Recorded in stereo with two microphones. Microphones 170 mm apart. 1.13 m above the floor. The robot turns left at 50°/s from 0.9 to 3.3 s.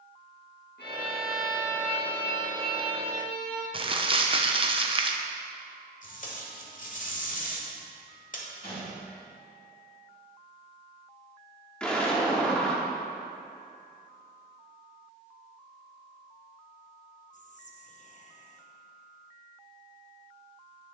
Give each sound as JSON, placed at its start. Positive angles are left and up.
{"t": 0.8, "sound": "a violin", "azimuth_deg": 90, "distance_m": 1.6}
{"t": 3.7, "sound": "crumpling", "side_deg": -30, "distance_m": 0.6}
{"t": 6.0, "sound": "tape being pulled", "side_deg": 50, "distance_m": 1.2}
{"t": 8.6, "sound": "a gunshot", "side_deg": 60, "distance_m": 2.5}
{"t": 11.8, "sound": "an explosion", "side_deg": 5, "distance_m": 1.1}
{"t": 17.3, "sound": "whispering", "side_deg": 45, "distance_m": 0.8}